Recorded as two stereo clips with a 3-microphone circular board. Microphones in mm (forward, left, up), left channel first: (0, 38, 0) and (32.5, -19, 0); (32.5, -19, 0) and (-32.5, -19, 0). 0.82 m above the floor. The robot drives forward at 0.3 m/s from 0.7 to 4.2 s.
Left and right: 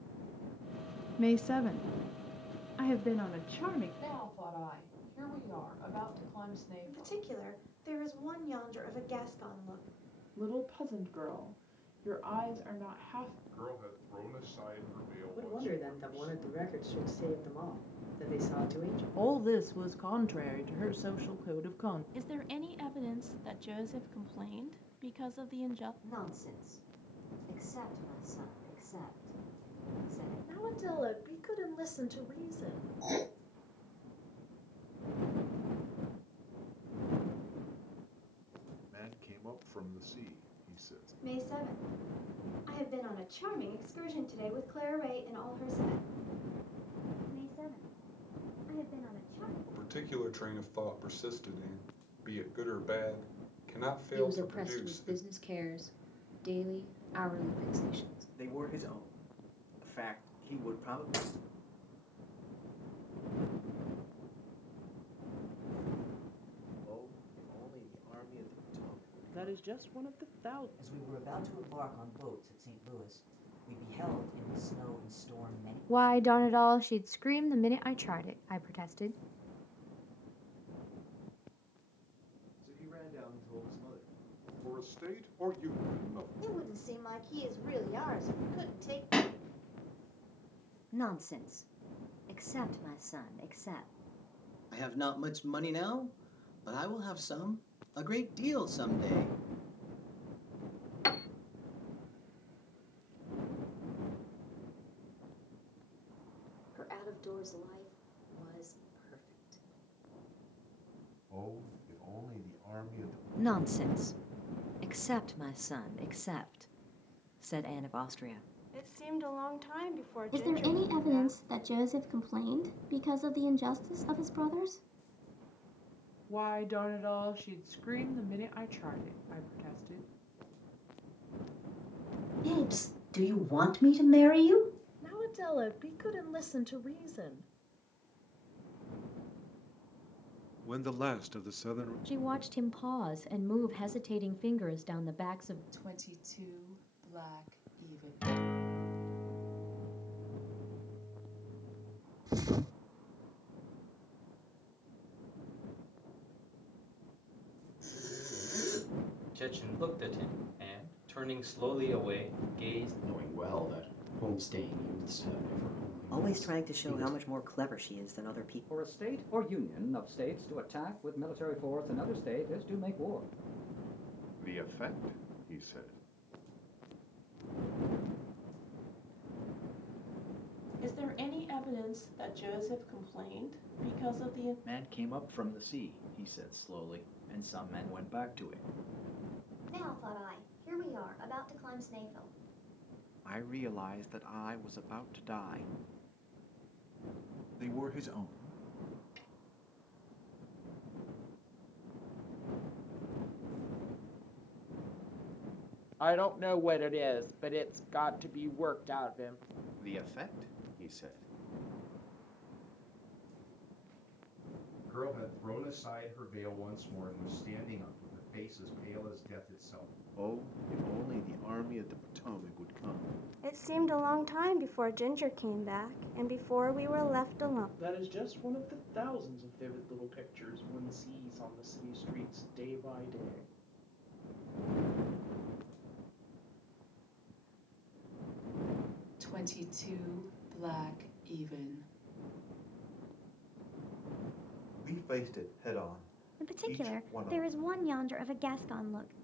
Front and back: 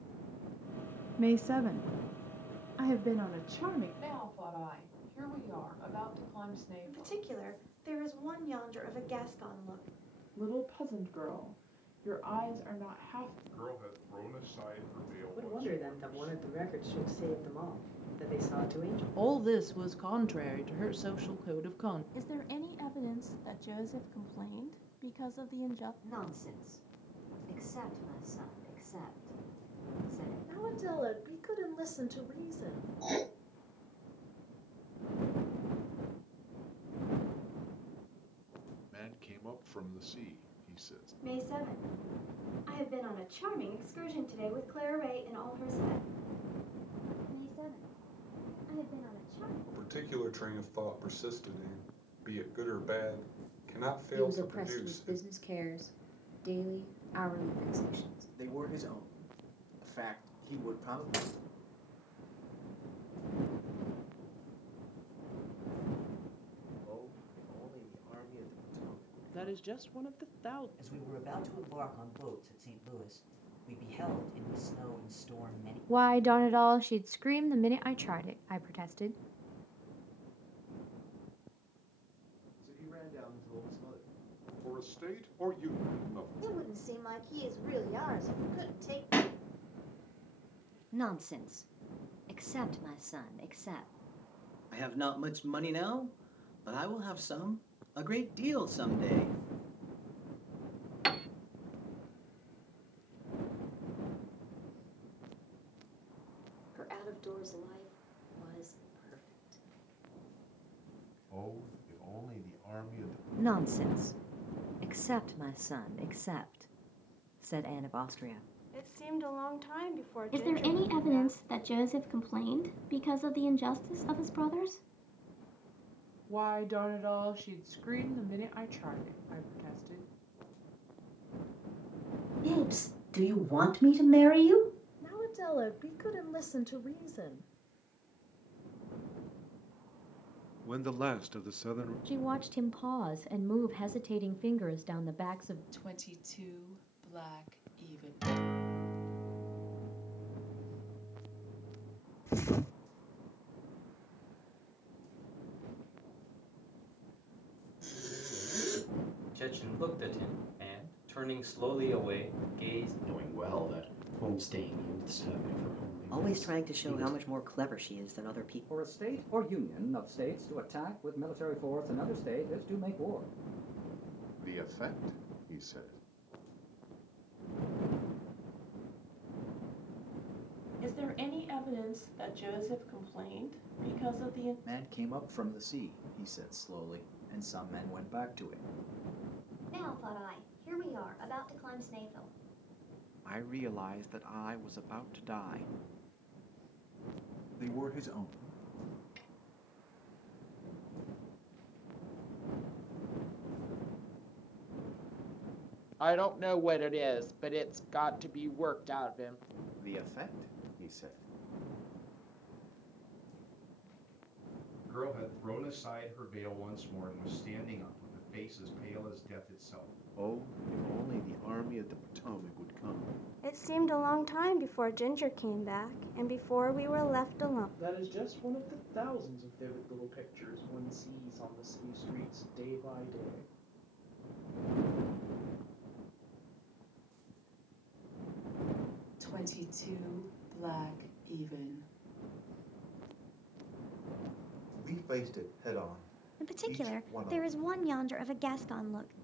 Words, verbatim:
May seventh. I have been on a charming... Now, thought I, here we are, about to climb Snave. In particular, there is one yonder of a Gascon look. Little peasant girl, your eyes are not half... The girl had thrown aside her veil. What wonder then that one of the records should say of them all that they saw two angels. All this was contrary to her social code of conduct. Is there any evidence that Joseph complained because of the injustice? Nonsense. Except, my son, except. Say it. Now, Adela, be good and listen to reason. Man came up from the sea, he says. May seventh. I have been on a charming excursion today with Clara Ray and all her set. May seventh. I have been on a charming... A particular train of thought persisted in, be it good or bad, cannot fail to produce... He was oppressed with business cares, daily, hourly fixations. They were his own. A fact he would probably... Oh, if only the Army of the Potomac... That is just one of the thousands. As we were about to embark on boats at Saint Louis, we beheld in the snow and storm many... Why, darn it all, she'd scream the minute I tried it, I protested. So he ran down and told his mother. For estate or union of... It wouldn't seem like he is really ours if we couldn't take... Nonsense. Accept, my son, accept. I have not much money now, but I will have some, a great deal someday. Her out-of-doors life was perfect. Oh, if only the army of the... Nonsense. Accept, my son, accept, said Anne of Austria. It seemed a long time before Ginger... Is there any evidence that Joseph complained because of the injustice of his brothers? Why, darn it all, she'd scream the minute I tried it, I protested. Babes, do you want me to marry you? Now, Adela, be good and listen to reason. When the last of the southern... She watched him pause and move hesitating fingers down the backs of... Twenty-two black even. Chechen looked at him and, turning slowly away, gazed, knowing well that homestaying youths have never homeliness. Always trying to show how much more clever she is than other people. For a state or union of states to attack with military force another state is to make war. The effect, he said. Is there any evidence that Joseph complained because of the... Man came up from the sea, he said slowly, and some men went back to it. Now, thought I, here we are, about to climb Snæfell. I realized that I was about to die. They were his own. I don't know what it is, but it's got to be worked out of him. The effect, he said. The girl had thrown aside her veil once more and was standing up with a face as pale as death itself. Oh, if only the Army of the Potomac would come. It seemed a long time before Ginger came back, and before we were left alone. That is just one of the thousands of vivid little pictures one sees on the city streets day by day. Twenty-two black even. We faced it head on. In particular, there is one yonder of a Gascon look.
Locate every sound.
1.2 s a woman speaking: 170° right, 0.5 m; by 3.9 s straight behind, 1.2 m
4.0 s a woman speaking: 105° left, 7 m; by 7.2 s 110° left, 7 m
6.8 s a woman speaking: 105° left, 3.5 m
10.4 s a woman speaking: 125° right, 2 m
13.5 s a man speaking: 120° right, 4.5 m
15.3 s a man speaking: 110° left, 3.5 m
19.2 s a woman speaking: 105° left, 0.6 m
22.1 s a woman speaking: 20° left, 0.8 m
26.0 s a woman speaking: 80° left, 6 m
30.4 s a woman speaking: 145° left, 2.5 m
33.0 s writing: 95° right, 3.5 m
38.9 s a man speaking: 100° right, 1.2 m
41.2 s a woman speaking: 105° left, 6.5 m
47.3 s a woman speaking: 165° left, 1.8 m
49.7 s a man speaking: 145° left, 3 m
54.1 s a woman speaking: 135° right, 2.5 m
58.4 s a man speaking: 170° left, 2.5 m
61.1 s a dropped coin: 95° left, 5 m
66.8 s a man speaking: 135° left, 2.5 m
69.3 s a woman speaking: 65° right, 0.6 m
70.8 s a man speaking: 90° right, 5 m
75.9 s a woman speaking: 145° left, 0.5 m
82.6 s a man speaking: 120° right, 2.5 m
84.6 s a man speaking: 115° right, 1.7 m
86.4 s a woman speaking: 145° left, 3 m
89.1 s a pop: 55° left, 1.3 m
90.9 s a woman speaking: 110° left, 1.1 m
94.7 s a man speaking: 125° left, 1.3 m
101.0 s a piano: 95° left, 0.5 m
106.8 s a woman speaking: 105° left, 2.5 m
111.3 s a man speaking: 100° right, 4 m
113.4 s a woman speaking: 155° right, 0.8 m
118.7 s a woman speaking: 55° left, 1.0 m
120.3 s a woman speaking: 65° right, 1.2 m
126.3 s a woman speaking: 155° left, 1.6 m
132.4 s a woman speaking: 120° left, 4.5 m
135.0 s a woman speaking: 50° left, 0.9 m
140.7 s a man speaking: 150° right, 0.5 m
142.1 s a woman speaking: straight behind, 0.8 m
145.7 s a woman speaking: 85° right, 1.6 m
148.2 s a guitar: 80° left, 0.6 m
152.3 s a thud: 50° right, 0.5 m
157.8 s a zipper: 90° left, 4.5 m
159.3 s a man speaking: 125° right, 4 m
163.0 s a man speaking: 105° left, 5.5 m
166.1 s a man speaking: 135° left, 1.2 m
168.7 s a man speaking: 170° left, 1.2 m
174.4 s a man speaking: 175° left, 1.2 m
180.8 s a woman speaking: 110° left, 3.5 m
184.7 s a man speaking: 175° left, 1.5 m
189.7 s a woman speaking: 110° right, 4.5 m
193.2 s a man speaking: 155° left, 0.7 m
197.6 s a man speaking: 45° left, 1.1 m
199.2 s a snare drum: 110° right, 5.5 m
206.0 s a woman speaking: 75° left, 0.6 m
209.8 s a man speaking: 155° right, 1.5 m
214.9 s a man speaking: 85° left, 4.5 m
220.2 s a man speaking: 125° right, 0.8 m
223.4 s a woman speaking: 30° right, 0.6 m
227.8 s a woman speaking: 140° right, 3 m
239.2 s a woman speaking: 130° right, 4.5 m
244.7 s a man speaking: 160° left, 3 m
246.4 s a woman speaking: 80° right, 0.5 m